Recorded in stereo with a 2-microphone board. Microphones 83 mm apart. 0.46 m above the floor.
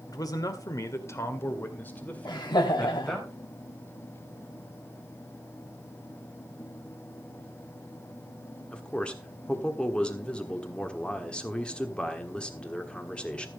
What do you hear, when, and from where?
0.1 s a man speaking: 50° left (ahead or behind), 2 m; by 3.2 s 5° left (ahead or behind), 3.5 m
2.2 s laughter: 60° left (ahead or behind), 1.7 m
8.7 s a man speaking: 10° left (ahead or behind), 1.4 m